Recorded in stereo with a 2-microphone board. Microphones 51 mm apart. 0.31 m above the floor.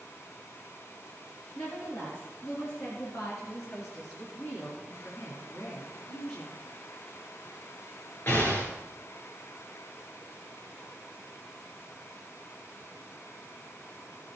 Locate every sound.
1.6 s a woman speaking: 75° left (ahead or behind), 4.5 m; by 6.6 s 45° left (ahead or behind), 2.5 m
8.3 s an explosion: 50° left (ahead or behind), 5 m